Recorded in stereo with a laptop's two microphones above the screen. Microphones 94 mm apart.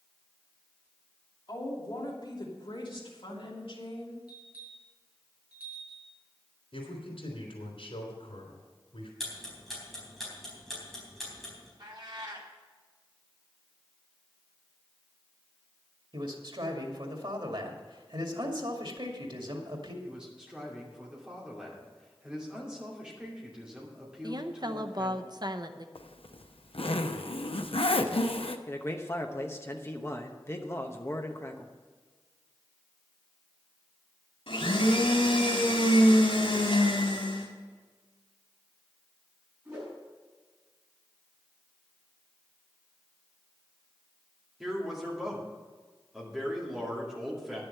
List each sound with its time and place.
1.5 s a woman speaking: 50° left (ahead or behind), 3 m; by 4.2 s 75° left (ahead or behind), 3 m
4.3 s a bell: 15° right (ahead or behind), 4 m
6.7 s a man speaking: 80° left, 3.5 m
9.2 s ticking: centre (ahead or behind), 4 m
11.8 s a cat meowing: 50° right (ahead or behind), 1.5 m
16.1 s a man speaking: 60° right (ahead or behind), 2 m
20.0 s a man speaking: 10° right (ahead or behind), 2.5 m
24.2 s a woman speaking: 45° right (ahead or behind), 0.8 m
25.9 s a zipper: 80° left, 0.7 m
28.7 s a man speaking: 30° left (ahead or behind), 0.9 m
34.5 s a blender: 85° left, 3 m
39.6 s a whoosh: 20° right (ahead or behind), 7 m
44.6 s a man speaking: 5° right (ahead or behind), 2.5 m